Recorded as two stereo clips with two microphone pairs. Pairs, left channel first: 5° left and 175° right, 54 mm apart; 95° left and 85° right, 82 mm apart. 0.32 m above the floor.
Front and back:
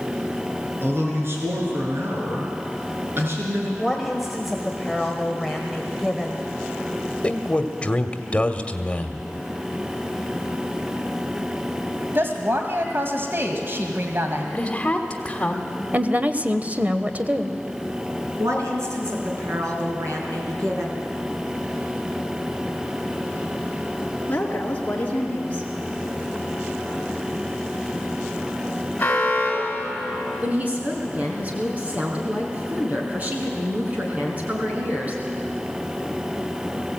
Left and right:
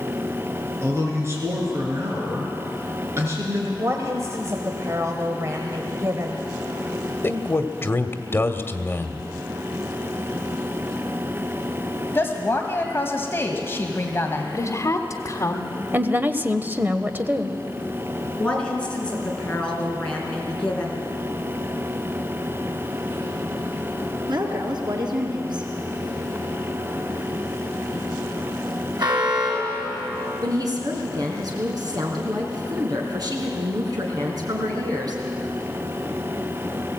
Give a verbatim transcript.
Although you swore for an hour, I should never... One instance of the peril no ram may be given. Think what drink does to men. Just walking across the stage, she breathed on that. It had to come, and then I seemed to know what to do. One instance of the peril no ram may be given. Well, girls, what is your news? When he spoke again, his voice sounded like thunder, for she had removed her hands from her ears.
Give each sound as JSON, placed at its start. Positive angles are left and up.
{"t": 0.8, "sound": "a man speaking", "azimuth_deg": -140, "distance_m": 6.0}
{"t": 3.8, "sound": "a woman speaking", "azimuth_deg": -90, "distance_m": 1.8}
{"t": 7.2, "sound": "a man speaking", "azimuth_deg": 50, "distance_m": 1.2}
{"t": 12.2, "sound": "a woman speaking", "azimuth_deg": 150, "distance_m": 2.0}
{"t": 14.5, "sound": "a woman speaking", "azimuth_deg": 70, "distance_m": 1.2}
{"t": 15.9, "sound": "a woman speaking", "azimuth_deg": -135, "distance_m": 1.1}
{"t": 18.4, "sound": "a woman speaking", "azimuth_deg": 175, "distance_m": 4.5}
{"t": 24.3, "sound": "a woman speaking", "azimuth_deg": -60, "distance_m": 4.0}
{"t": 29.0, "sound": "an alarm", "azimuth_deg": -60, "distance_m": 4.5}
{"t": 30.4, "sound": "a woman speaking", "azimuth_deg": -120, "distance_m": 4.0}